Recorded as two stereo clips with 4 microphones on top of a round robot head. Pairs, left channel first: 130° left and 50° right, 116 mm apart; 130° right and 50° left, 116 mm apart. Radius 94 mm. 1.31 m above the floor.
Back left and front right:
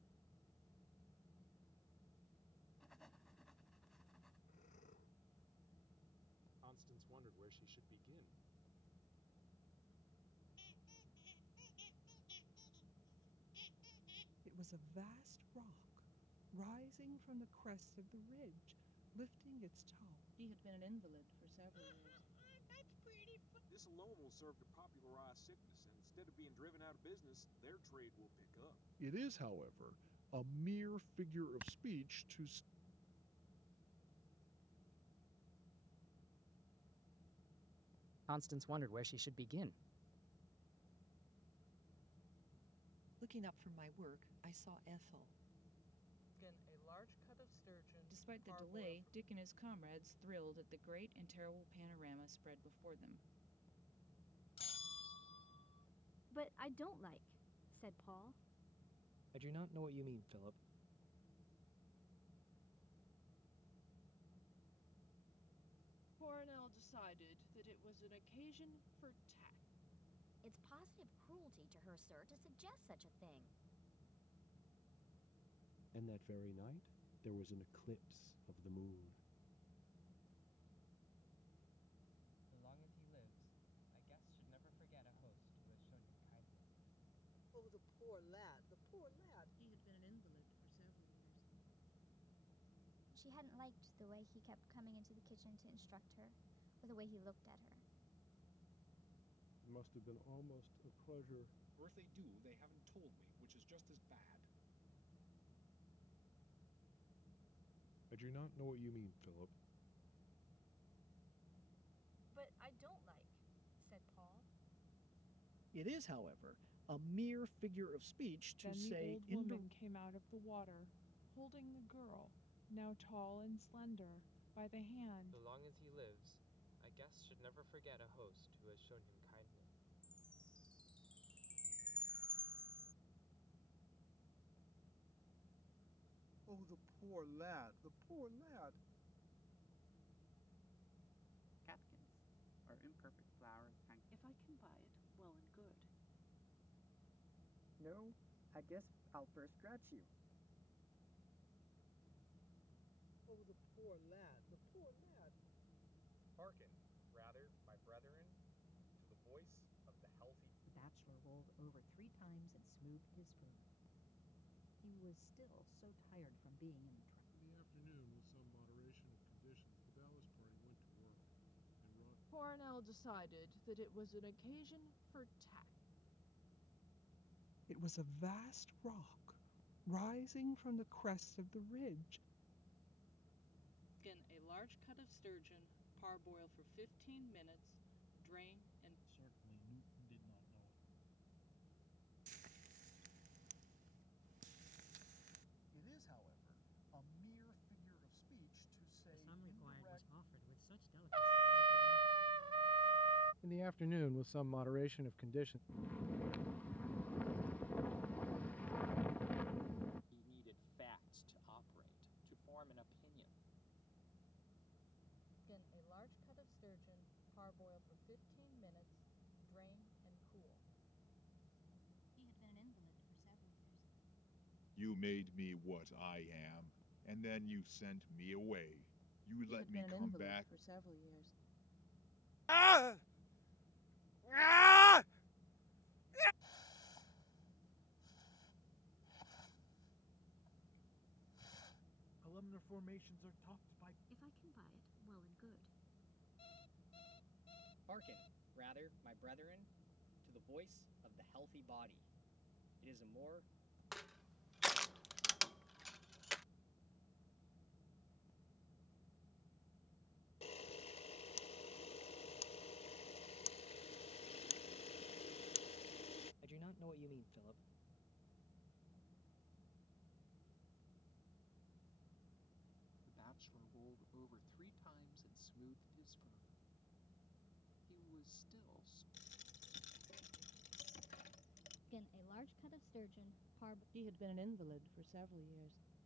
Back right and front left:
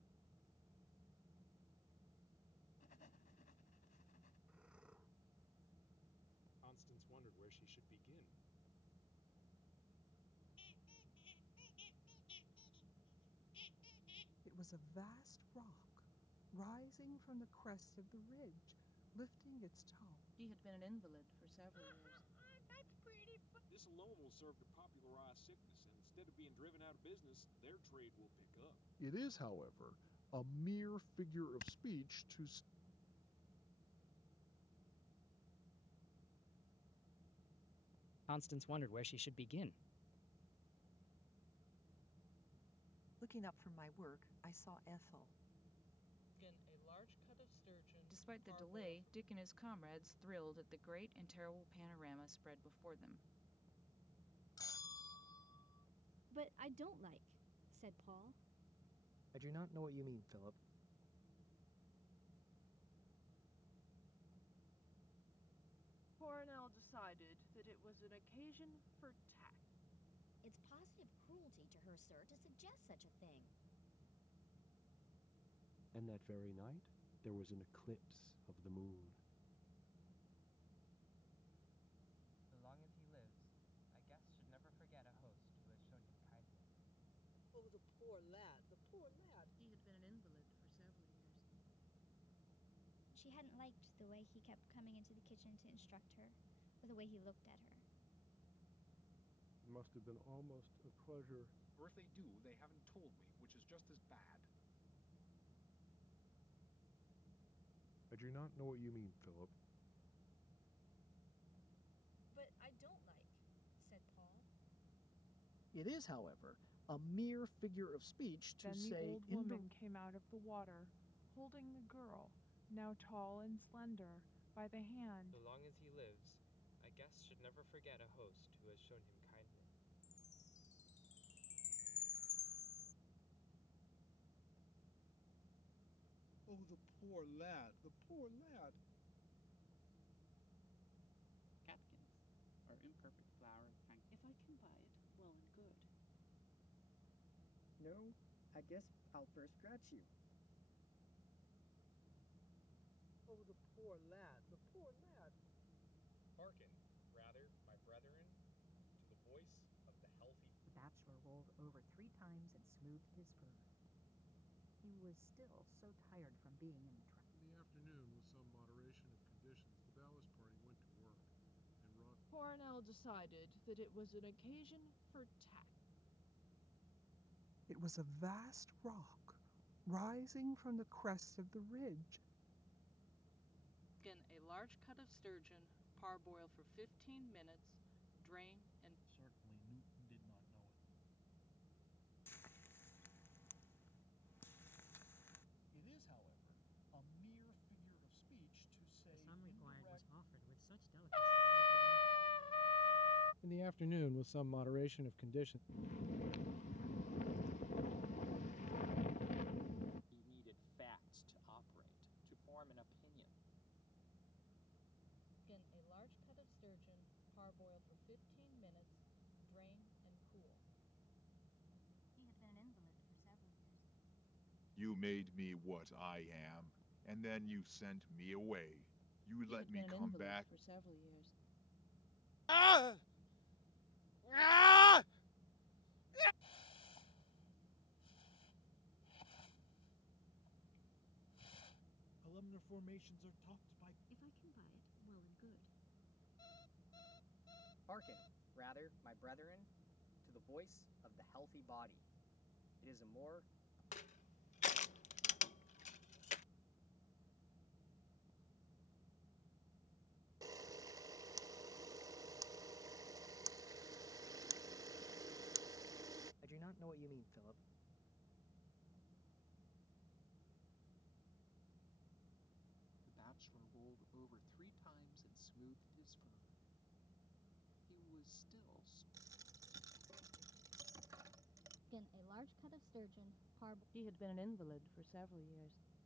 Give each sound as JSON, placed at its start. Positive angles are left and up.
{"t": 2.8, "sound": "writing", "azimuth_deg": -145}
{"t": 4.5, "sound": "breathing", "azimuth_deg": 130}
{"t": 6.6, "sound": "a man speaking", "azimuth_deg": -100}
{"t": 10.6, "sound": "a squeak", "azimuth_deg": -175}
{"t": 14.4, "sound": "a woman speaking", "azimuth_deg": -70}
{"t": 20.4, "sound": "a woman speaking", "azimuth_deg": -40}
{"t": 21.7, "sound": "laughter", "azimuth_deg": 155}
{"t": 23.7, "sound": "a man speaking", "azimuth_deg": -170}
{"t": 29.0, "sound": "a man speaking", "azimuth_deg": -75}
{"t": 31.6, "sound": "snoring", "azimuth_deg": -125}
{"t": 38.3, "sound": "a man speaking", "azimuth_deg": -105}
{"t": 43.2, "sound": "a woman speaking", "azimuth_deg": -60}
{"t": 46.4, "sound": "a woman speaking", "azimuth_deg": -165}
{"t": 48.1, "sound": "a woman speaking", "azimuth_deg": -35}
{"t": 54.6, "sound": "a bell", "azimuth_deg": 170}
{"t": 56.3, "sound": "a woman speaking", "azimuth_deg": 55}
{"t": 59.3, "sound": "a man speaking", "azimuth_deg": -10}
{"t": 66.2, "sound": "a woman speaking", "azimuth_deg": 155}
{"t": 70.4, "sound": "a woman speaking", "azimuth_deg": -130}
{"t": 75.9, "sound": "a man speaking", "azimuth_deg": 150}
{"t": 82.5, "sound": "a man speaking", "azimuth_deg": 150}
{"t": 87.5, "sound": "a man speaking", "azimuth_deg": -170}
{"t": 89.6, "sound": "a woman speaking", "azimuth_deg": 135}
{"t": 93.1, "sound": "a woman speaking", "azimuth_deg": -110}
{"t": 99.6, "sound": "a man speaking", "azimuth_deg": 125}
{"t": 101.8, "sound": "a man speaking", "azimuth_deg": -50}
{"t": 108.1, "sound": "a man speaking", "azimuth_deg": 160}
{"t": 112.3, "sound": "a woman speaking", "azimuth_deg": -130}
{"t": 115.7, "sound": "a man speaking", "azimuth_deg": -75}
{"t": 118.6, "sound": "a woman speaking", "azimuth_deg": 155}
{"t": 125.3, "sound": "a man speaking", "azimuth_deg": -100}
{"t": 130.0, "sound": "a chime", "azimuth_deg": -145}
{"t": 136.5, "sound": "a man speaking", "azimuth_deg": -115}
{"t": 141.7, "sound": "a man speaking", "azimuth_deg": -160}
{"t": 144.1, "sound": "a woman speaking", "azimuth_deg": -150}
{"t": 147.8, "sound": "a man speaking", "azimuth_deg": -120}
{"t": 153.3, "sound": "a man speaking", "azimuth_deg": 150}
{"t": 156.4, "sound": "a man speaking", "azimuth_deg": -115}
{"t": 160.7, "sound": "a woman speaking", "azimuth_deg": 115}
{"t": 167.3, "sound": "a man speaking", "azimuth_deg": 140}
{"t": 172.3, "sound": "a woman speaking", "azimuth_deg": -175}
{"t": 177.7, "sound": "a woman speaking", "azimuth_deg": 110}
{"t": 184.0, "sound": "a woman speaking", "azimuth_deg": 145}
{"t": 189.1, "sound": "a man speaking", "azimuth_deg": 150}
{"t": 192.3, "sound": "frying", "azimuth_deg": -60}
{"t": 195.7, "sound": "a man speaking", "azimuth_deg": -170}
{"t": 199.1, "sound": "a man speaking", "azimuth_deg": 175}
{"t": 201.1, "sound": "a trumpet", "azimuth_deg": -90}
{"t": 203.4, "sound": "a man speaking", "azimuth_deg": -150}
{"t": 205.7, "sound": "snoring", "azimuth_deg": -150}
{"t": 210.1, "sound": "a man speaking", "azimuth_deg": 180}
{"t": 215.4, "sound": "a woman speaking", "azimuth_deg": -170}
{"t": 222.2, "sound": "a woman speaking", "azimuth_deg": 160}
{"t": 224.8, "sound": "a man speaking", "azimuth_deg": 140}
{"t": 229.5, "sound": "a woman speaking", "azimuth_deg": -170}
{"t": 232.5, "sound": "a scream", "azimuth_deg": -170}
{"t": 236.4, "sound": "a whoosh", "azimuth_deg": -170}
{"t": 242.2, "sound": "a man speaking", "azimuth_deg": -155}
{"t": 244.1, "sound": "a woman speaking", "azimuth_deg": -140}
{"t": 246.4, "sound": "an alarm clock", "azimuth_deg": 175}
{"t": 247.9, "sound": "a man speaking", "azimuth_deg": -65}
{"t": 253.9, "sound": "crushing", "azimuth_deg": -140}
{"t": 260.4, "sound": "a camera shutter", "azimuth_deg": 105}
{"t": 266.4, "sound": "a man speaking", "azimuth_deg": 165}
{"t": 273.1, "sound": "a woman speaking", "azimuth_deg": 180}
{"t": 279.1, "sound": "a dropped coin", "azimuth_deg": 115}
{"t": 281.9, "sound": "a woman speaking", "azimuth_deg": 105}
{"t": 283.9, "sound": "a woman speaking", "azimuth_deg": -50}